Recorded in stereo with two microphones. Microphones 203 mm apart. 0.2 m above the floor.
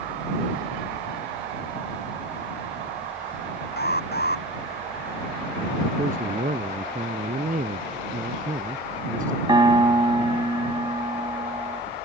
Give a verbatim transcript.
Occasionally I count on the neighbor. Not him. He's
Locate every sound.
3.8 s an alarm: 55° left (ahead or behind)
6.0 s a man speaking: 45° right (ahead or behind)
9.5 s a piano: 25° right (ahead or behind)